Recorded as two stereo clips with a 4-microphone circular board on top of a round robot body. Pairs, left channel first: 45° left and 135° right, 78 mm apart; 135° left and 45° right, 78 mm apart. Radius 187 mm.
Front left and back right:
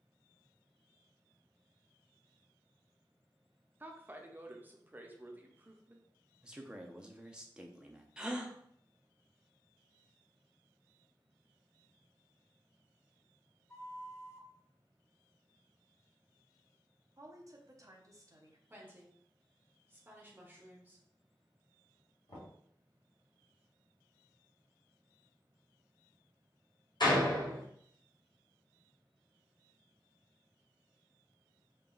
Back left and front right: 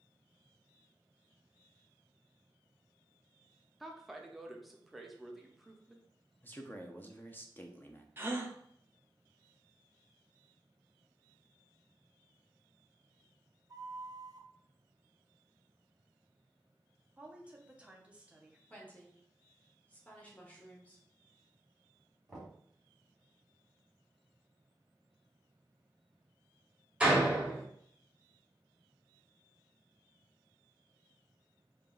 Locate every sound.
3.8 s a woman speaking: 130° right, 0.9 m
6.4 s a man speaking: 160° left, 0.9 m
8.2 s a gasp: 65° right, 0.9 m
13.7 s a flute: 10° right, 1.0 m
17.2 s a woman speaking: 115° right, 1.0 m
18.7 s a woman speaking: 175° right, 1.6 m
22.3 s knocking: 45° left, 2.5 m
27.0 s a door slam: 30° left, 2 m